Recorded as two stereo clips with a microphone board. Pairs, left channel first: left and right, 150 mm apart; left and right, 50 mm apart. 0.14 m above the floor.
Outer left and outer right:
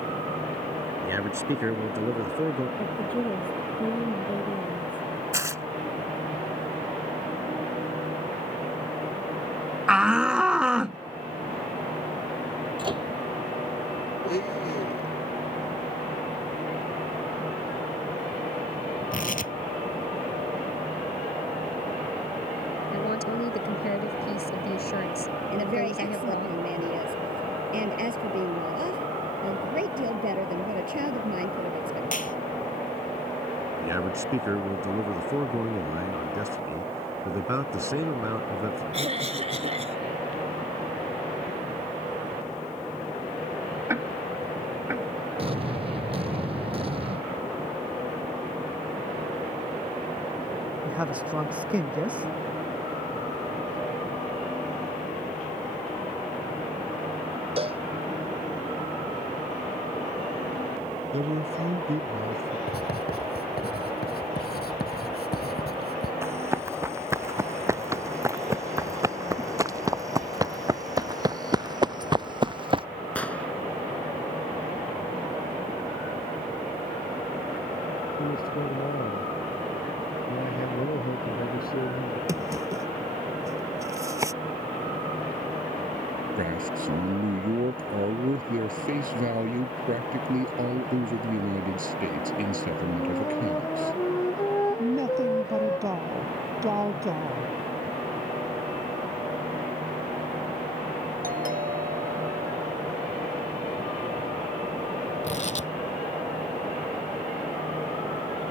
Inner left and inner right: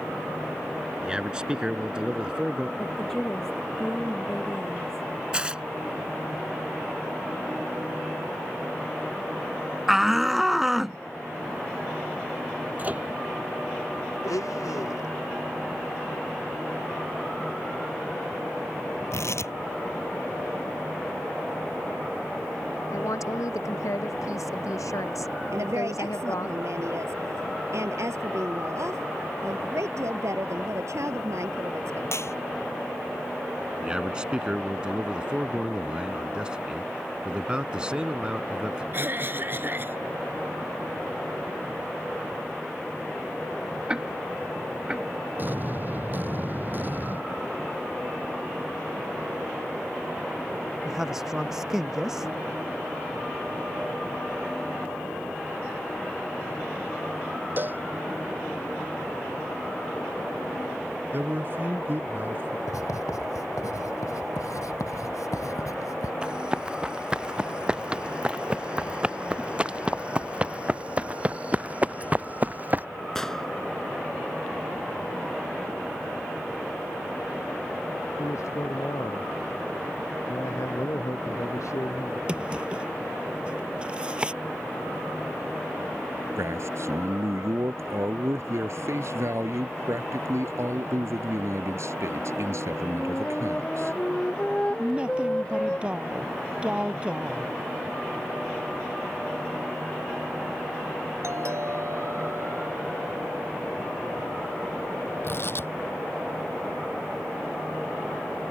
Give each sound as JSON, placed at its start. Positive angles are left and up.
{"t": 1.0, "sound": "a man speaking", "side_deg": -15}
{"t": 2.8, "sound": "a woman speaking", "side_deg": 10}
{"t": 5.3, "sound": "tearing paper", "side_deg": -20}
{"t": 9.9, "sound": "a shout", "side_deg": -5}
{"t": 12.8, "sound": "a microwave", "side_deg": -30}
{"t": 14.2, "sound": "a blender", "side_deg": 85}
{"t": 19.1, "sound": "tearing paper", "side_deg": 60}
{"t": 22.9, "sound": "a woman speaking", "side_deg": 80}
{"t": 25.5, "sound": "a woman speaking", "side_deg": -65}
{"t": 32.1, "sound": "a clap", "side_deg": 55}
{"t": 33.8, "sound": "a man speaking", "side_deg": -20}
{"t": 38.9, "sound": "a cough", "side_deg": -40}
{"t": 43.9, "sound": "ticking", "side_deg": -15}
{"t": 45.4, "sound": "an explosion", "side_deg": -35}
{"t": 50.9, "sound": "a man speaking", "side_deg": -10}
{"t": 57.6, "sound": "a cowbell", "side_deg": -35}
{"t": 61.1, "sound": "a man speaking", "side_deg": -40}
{"t": 62.7, "sound": "writing", "side_deg": 75}
{"t": 66.2, "sound": "running footsteps", "side_deg": -15}
{"t": 73.2, "sound": "an explosion", "side_deg": 10}
{"t": 78.2, "sound": "a man speaking", "side_deg": 65}
{"t": 82.3, "sound": "a drawer", "side_deg": -20}
{"t": 86.4, "sound": "a man speaking", "side_deg": -60}
{"t": 92.9, "sound": "a flute", "side_deg": 20}
{"t": 94.8, "sound": "a woman speaking", "side_deg": -20}
{"t": 101.2, "sound": "a doorbell", "side_deg": -60}
{"t": 105.2, "sound": "tearing paper", "side_deg": 50}